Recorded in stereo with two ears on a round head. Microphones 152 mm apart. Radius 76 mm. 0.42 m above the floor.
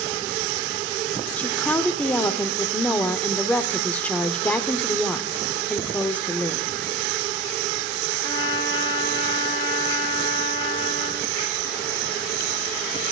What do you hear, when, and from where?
1.4 s a woman speaking: 10° left (ahead or behind), 0.7 m
8.2 s a trumpet: 20° left (ahead or behind), 3 m